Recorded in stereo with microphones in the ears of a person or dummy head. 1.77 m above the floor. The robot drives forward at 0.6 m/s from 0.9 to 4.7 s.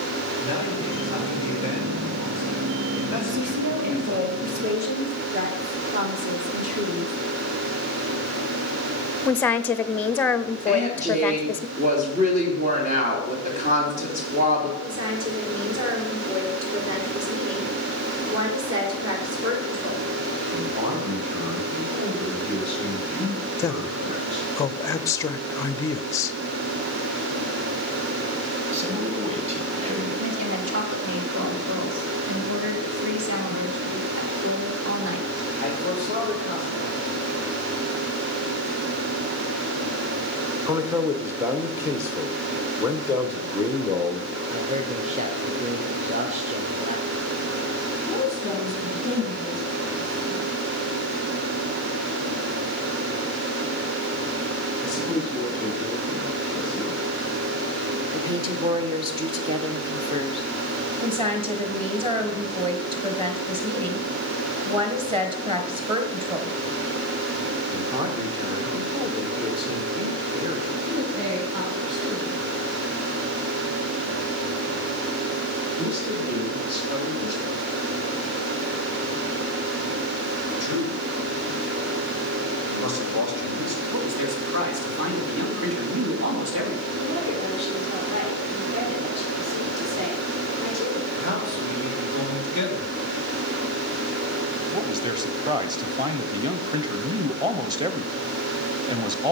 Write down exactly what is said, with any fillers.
Seasonal input, persuasions, threats, promises, and treaties. When scientific means are employed to prevent this was really worn out with the contents while the scientific means are employed to prevent this meeting. One is said to practice birth control. Depth of abstract ideas. And then chocolate made for all girls. And ordered three salamanders at school all night. I foresaw the costume. Hanukkah, with his valiant kinsfolk, went down to Green Knoll. I heard him shout between exhaustion and laughter. Those ones continue. The painted warriors drew together and conferred. When scientific means are employed to prevent this meeting, one is said to practice birth control. Very complicated. Who's the meanings of this? True. You must have lost your reason. What was their surprise to find that the young printer knew almost everything? I wondered whether she was all right and regretted that she proceeded to say, I do. Perhaps we need to go together. What was their surprise to find that the young printer knew almost everything and was all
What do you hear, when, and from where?
0.4 s a man speaking: 30° right (ahead or behind), 6 m; by 4.3 s 20° right (ahead or behind), 8 m
3.3 s a woman speaking: 65° right (ahead or behind), 2 m; by 7.2 s 50° right (ahead or behind), 2.5 m
9.2 s a woman speaking: 10° left (ahead or behind), 0.6 m
10.7 s a woman speaking: 45° right (ahead or behind), 3.5 m
14.8 s a woman speaking: 70° right (ahead or behind), 4.5 m
20.5 s a man speaking: 30° right (ahead or behind), 8 m
23.6 s a man speaking: 15° left (ahead or behind), 0.5 m
28.7 s a man speaking: 35° right (ahead or behind), 3 m
30.2 s a woman speaking: 70° right (ahead or behind), 2.5 m
35.6 s a man speaking: 45° right (ahead or behind), 6 m
40.7 s a man speaking: 15° right (ahead or behind), 1.2 m
44.5 s a man speaking: 40° right (ahead or behind), 1.1 m
48.1 s a woman speaking: 10° left (ahead or behind), 5 m
54.8 s a man speaking: 5° left (ahead or behind), 5.5 m
58.1 s a woman speaking: 30° right (ahead or behind), 1.2 m
61.0 s a woman speaking: 30° right (ahead or behind), 2.0 m
67.7 s a man speaking: 30° right (ahead or behind), 1.8 m
70.9 s a woman speaking: 35° right (ahead or behind), 3.5 m
75.8 s a man speaking: 60° right (ahead or behind), 2.5 m
80.6 s a man speaking: 70° right (ahead or behind), 7.5 m
83.9 s a man speaking: 80° right, 3.5 m
87.0 s a woman speaking: 60° right (ahead or behind), 5 m
91.1 s a man speaking: 50° right (ahead or behind), 3 m
94.7 s a man speaking: 25° right (ahead or behind), 1.0 m